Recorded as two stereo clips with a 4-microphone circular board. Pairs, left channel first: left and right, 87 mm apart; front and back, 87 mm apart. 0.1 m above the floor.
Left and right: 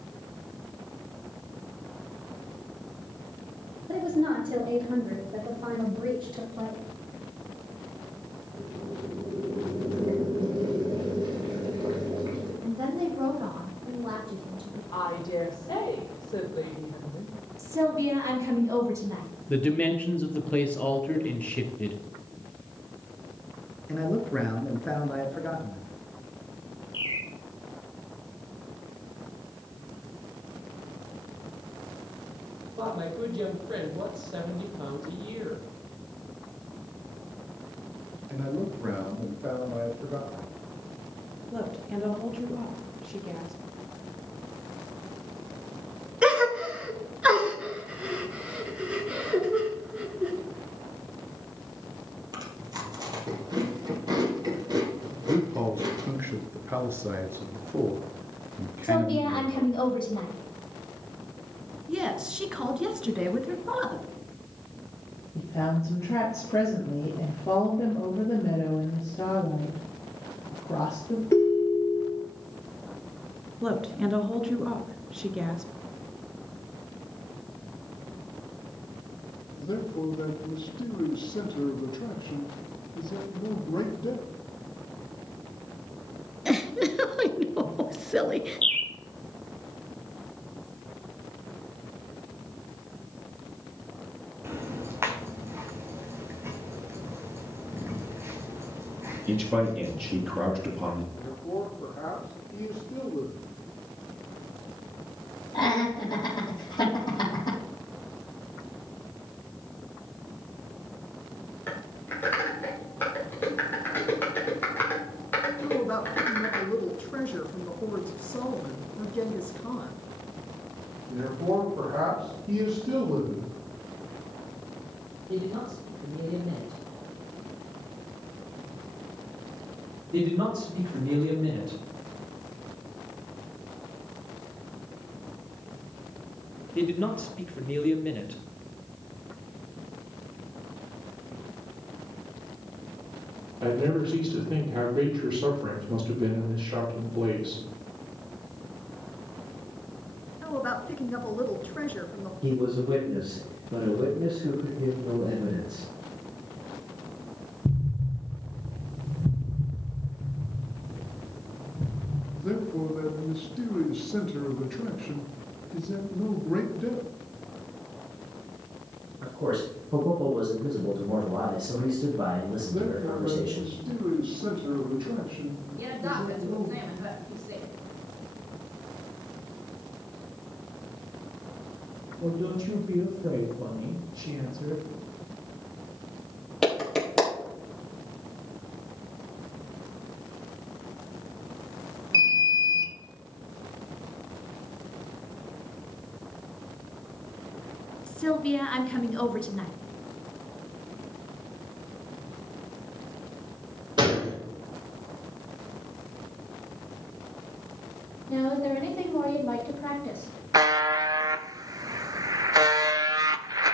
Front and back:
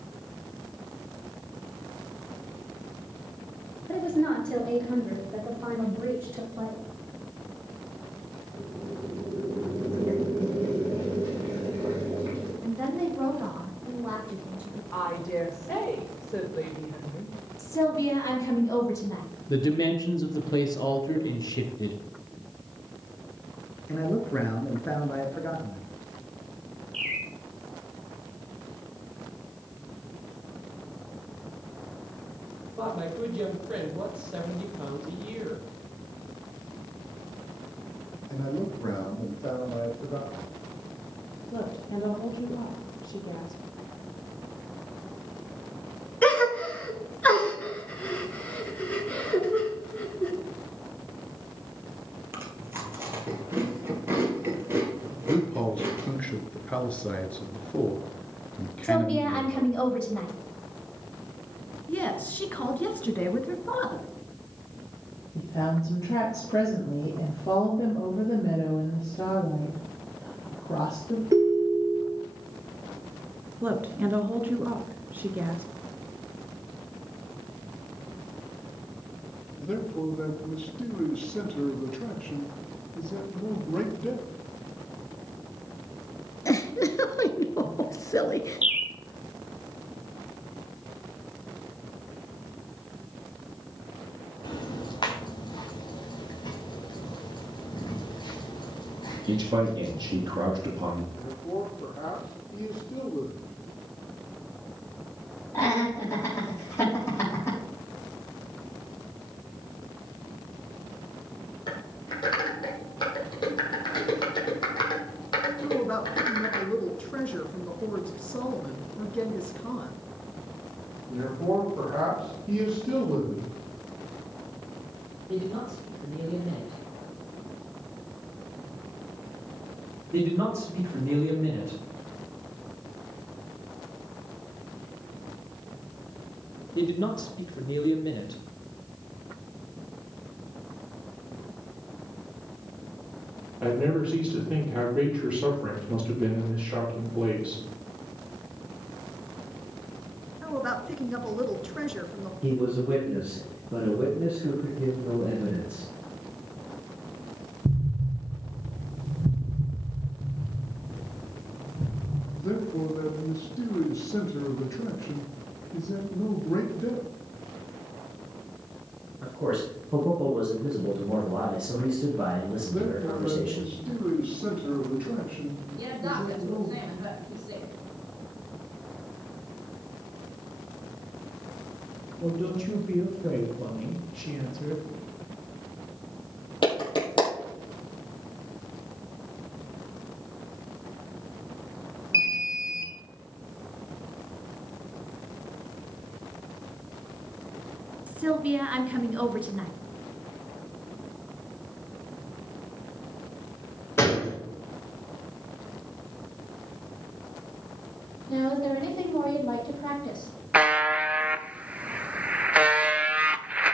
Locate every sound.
3.9 s a woman speaking: 65° right, 4 m; by 6.8 s 125° right, 5 m
8.5 s boiling: 120° right, 6 m
12.6 s a woman speaking: 105° right, 4.5 m
14.9 s a woman speaking: 50° left, 5 m
17.6 s a woman speaking: 45° right, 3 m
19.5 s a man speaking: 20° left, 1.7 m
23.9 s a man speaking: 20° left, 1.3 m
26.9 s a bird: 85° left, 3 m
32.8 s a woman speaking: 105° right, 3.5 m
38.3 s a man speaking: 25° right, 2.5 m
41.5 s a woman speaking: 10° right, 2 m
46.2 s a gasp: 35° right, 1.7 m
52.3 s chewing: 120° right, 2 m
55.3 s a man speaking: 60° right, 1.4 m
58.8 s a woman speaking: 75° left, 5.5 m
61.9 s a woman speaking: 25° right, 1.3 m
65.3 s a woman speaking: 40° left, 2.5 m
71.3 s a ringtone: 140° left, 1.0 m
73.6 s a woman speaking: 165° right, 1.1 m
79.6 s a man speaking: 80° left, 2.5 m
86.5 s a giggle: 5° right, 0.7 m
88.6 s a bird: 140° left, 0.9 m
94.4 s ticking: 30° right, 2.5 m
99.3 s a man speaking: 150° right, 2.5 m
101.1 s a man speaking: 35° left, 4.5 m
105.5 s laughter: 60° left, 5 m
111.7 s typing on a keyboard: 25° left, 3 m
115.6 s a woman speaking: 50° left, 1.1 m
121.1 s a man speaking: 95° right, 4 m
125.3 s a man speaking: 100° right, 3 m
130.1 s a man speaking: 120° right, 6 m
136.8 s a man speaking: 15° left, 1.9 m
143.6 s a man speaking: 105° right, 5 m
150.4 s a woman speaking: 115° left, 1.1 m
152.4 s a man speaking: 105° right, 3.5 m
157.7 s an explosion: 160° right, 0.9 m
160.2 s an explosion: 165° right, 1.5 m
162.4 s a man speaking: 5° left, 1.7 m
169.2 s a man speaking: 100° right, 3.5 m
172.7 s a man speaking: 105° right, 5.5 m
175.7 s a woman speaking: 145° right, 4.5 m
182.2 s a woman speaking: 90° right, 2.5 m
186.6 s a clap: 5° left, 3.5 m
192.1 s an alarm: 130° right, 2 m
198.1 s a woman speaking: 145° left, 1.2 m
204.0 s a gunshot: 60° right, 3 m
208.3 s a woman speaking: 25° left, 5 m
210.5 s a buzzer: 110° right, 0.5 m